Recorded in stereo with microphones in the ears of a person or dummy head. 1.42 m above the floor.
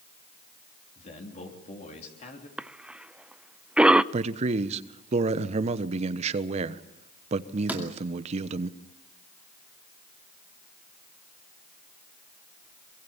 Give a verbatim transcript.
Then both boys and the... By degrees, Laura and her mother began to show wear, but neither of them would yield a...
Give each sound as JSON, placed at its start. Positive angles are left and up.
{"t": 0.9, "sound": "a man speaking", "side_deg": 45, "distance_m": 3.5}
{"t": 2.6, "sound": "a cough", "side_deg": -10, "distance_m": 0.6}
{"t": 4.1, "sound": "a man speaking", "side_deg": -30, "distance_m": 1.2}
{"t": 7.7, "sound": "a door slam", "side_deg": -10, "distance_m": 2.5}